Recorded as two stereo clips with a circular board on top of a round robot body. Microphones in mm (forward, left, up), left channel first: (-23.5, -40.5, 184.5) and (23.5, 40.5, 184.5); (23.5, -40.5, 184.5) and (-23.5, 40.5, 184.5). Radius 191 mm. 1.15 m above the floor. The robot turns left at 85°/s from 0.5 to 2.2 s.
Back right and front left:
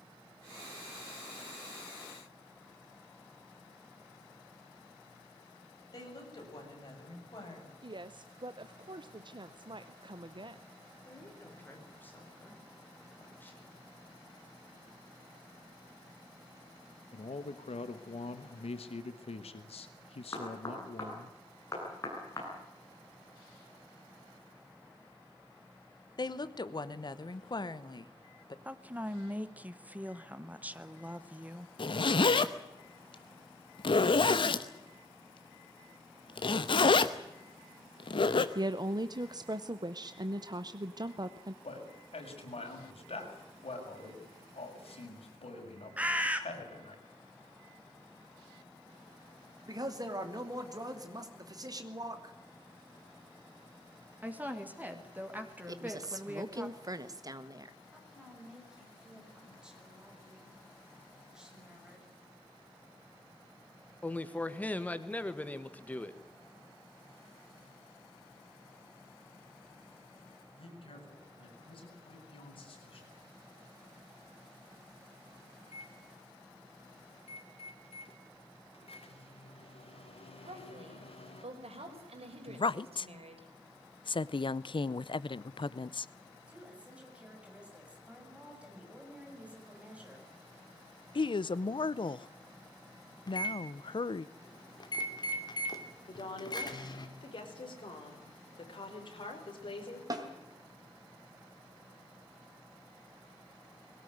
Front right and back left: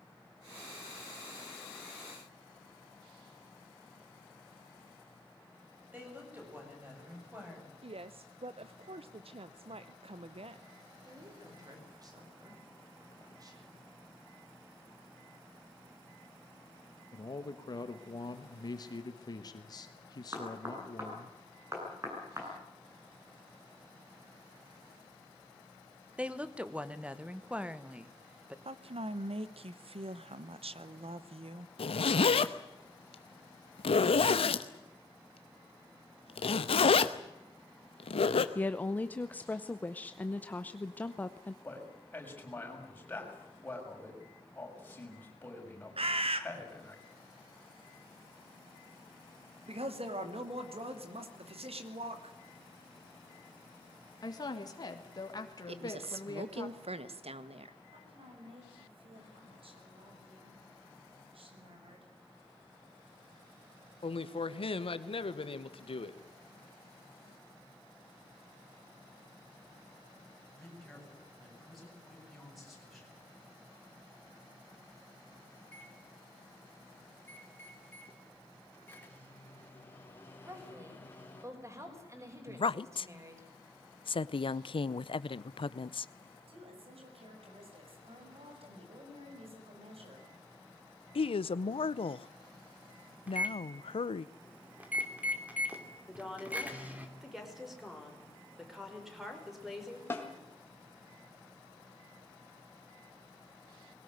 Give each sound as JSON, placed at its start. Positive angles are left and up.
{"t": 5.9, "sound": "a woman speaking", "azimuth_deg": -170, "distance_m": 9.0}
{"t": 7.8, "sound": "a woman speaking", "azimuth_deg": 100, "distance_m": 0.7}
{"t": 11.1, "sound": "a woman speaking", "azimuth_deg": 170, "distance_m": 6.0}
{"t": 17.1, "sound": "a man speaking", "azimuth_deg": -110, "distance_m": 1.3}
{"t": 20.3, "sound": "knocking", "azimuth_deg": 180, "distance_m": 9.5}
{"t": 26.2, "sound": "a woman speaking", "azimuth_deg": -165, "distance_m": 1.4}
{"t": 28.6, "sound": "a woman speaking", "azimuth_deg": 135, "distance_m": 1.1}
{"t": 31.8, "sound": "a zipper", "azimuth_deg": -85, "distance_m": 0.9}
{"t": 38.5, "sound": "a woman speaking", "azimuth_deg": 15, "distance_m": 0.8}
{"t": 41.6, "sound": "a man speaking", "azimuth_deg": -135, "distance_m": 6.5}
{"t": 46.0, "sound": "a bird", "azimuth_deg": 135, "distance_m": 2.0}
{"t": 49.7, "sound": "a man speaking", "azimuth_deg": 110, "distance_m": 3.0}
{"t": 54.2, "sound": "a woman speaking", "azimuth_deg": -15, "distance_m": 2.5}
{"t": 55.7, "sound": "a woman speaking", "azimuth_deg": 115, "distance_m": 1.4}
{"t": 57.9, "sound": "a woman speaking", "azimuth_deg": 145, "distance_m": 6.5}
{"t": 64.0, "sound": "a man speaking", "azimuth_deg": -45, "distance_m": 2.0}
{"t": 70.6, "sound": "a woman speaking", "azimuth_deg": -150, "distance_m": 9.0}
{"t": 75.6, "sound": "a microwave", "azimuth_deg": -130, "distance_m": 4.0}
{"t": 80.5, "sound": "a woman speaking", "azimuth_deg": 60, "distance_m": 5.5}
{"t": 82.5, "sound": "a woman speaking", "azimuth_deg": -90, "distance_m": 0.8}
{"t": 86.5, "sound": "a woman speaking", "azimuth_deg": 140, "distance_m": 7.0}
{"t": 91.2, "sound": "a woman speaking", "azimuth_deg": -85, "distance_m": 0.7}
{"t": 93.3, "sound": "a microwave", "azimuth_deg": -165, "distance_m": 2.5}
{"t": 96.1, "sound": "a woman speaking", "azimuth_deg": -155, "distance_m": 5.5}
{"t": 100.1, "sound": "a snare drum", "azimuth_deg": 10, "distance_m": 2.0}